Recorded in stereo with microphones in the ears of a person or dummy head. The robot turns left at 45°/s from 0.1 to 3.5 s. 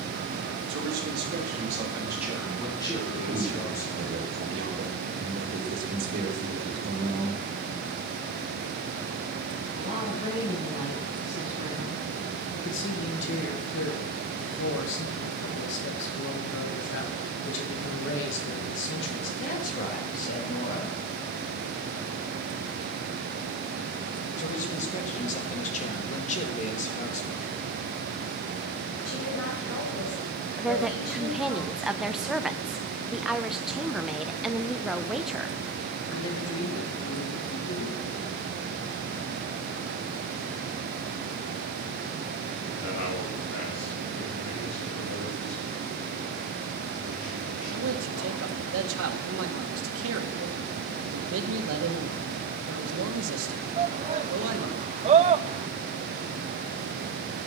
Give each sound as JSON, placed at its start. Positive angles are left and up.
{"t": 0.7, "sound": "a man speaking", "azimuth_deg": -100, "distance_m": 4.0}
{"t": 3.3, "sound": "a man speaking", "side_deg": -40, "distance_m": 2.5}
{"t": 9.8, "sound": "a woman speaking", "side_deg": 35, "distance_m": 9.0}
{"t": 12.5, "sound": "a man speaking", "side_deg": 70, "distance_m": 2.0}
{"t": 19.4, "sound": "a woman speaking", "side_deg": 50, "distance_m": 3.0}
{"t": 24.4, "sound": "a man speaking", "side_deg": 45, "distance_m": 2.5}
{"t": 29.1, "sound": "a woman speaking", "side_deg": 80, "distance_m": 6.0}
{"t": 30.6, "sound": "a woman speaking", "side_deg": 0, "distance_m": 0.9}
{"t": 36.1, "sound": "a woman speaking", "side_deg": 80, "distance_m": 2.0}
{"t": 42.7, "sound": "a man speaking", "side_deg": 70, "distance_m": 7.5}
{"t": 47.7, "sound": "a man speaking", "side_deg": -80, "distance_m": 1.5}
{"t": 53.8, "sound": "a shout", "side_deg": -40, "distance_m": 0.7}